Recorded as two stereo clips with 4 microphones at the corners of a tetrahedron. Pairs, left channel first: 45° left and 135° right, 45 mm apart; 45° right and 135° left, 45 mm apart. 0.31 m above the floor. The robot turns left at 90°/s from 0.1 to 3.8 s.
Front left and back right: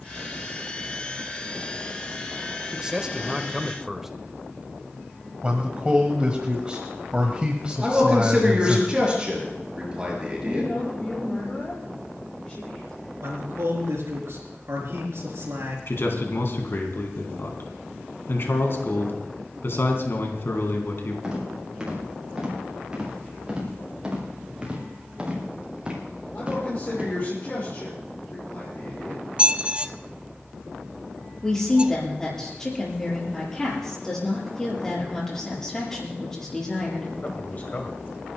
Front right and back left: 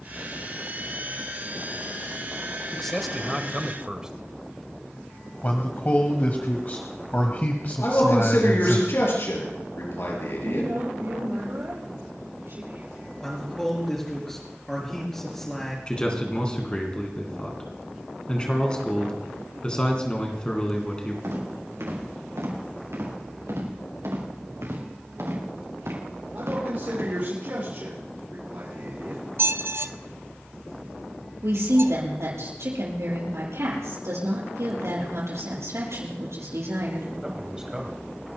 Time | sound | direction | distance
2.7 | a man speaking | 100° right | 1.0 m
5.4 | a man speaking | 80° right | 1.3 m
7.8 | a man speaking | 70° right | 5.5 m
10.4 | a woman speaking | 120° left | 9 m
13.2 | a man speaking | 130° right | 4.5 m
15.9 | a man speaking | 25° left | 3 m
21.2 | footsteps | 150° left | 7.5 m
26.3 | a man speaking | 95° left | 7 m
29.4 | a squeak | 160° left | 0.7 m
31.4 | a woman speaking | 120° left | 7 m
37.2 | a man speaking | 70° left | 1.4 m